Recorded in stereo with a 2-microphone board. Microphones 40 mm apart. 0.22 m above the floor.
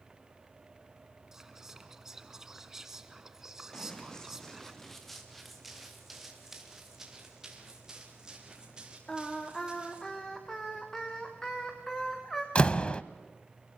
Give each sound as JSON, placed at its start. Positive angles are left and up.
{"t": 1.3, "sound": "whispering", "side_deg": -10, "distance_m": 1.9}
{"t": 3.7, "sound": "running footsteps", "side_deg": 20, "distance_m": 3.0}
{"t": 9.1, "sound": "singing", "side_deg": 15, "distance_m": 3.5}
{"t": 12.6, "sound": "a door slam", "side_deg": 25, "distance_m": 0.7}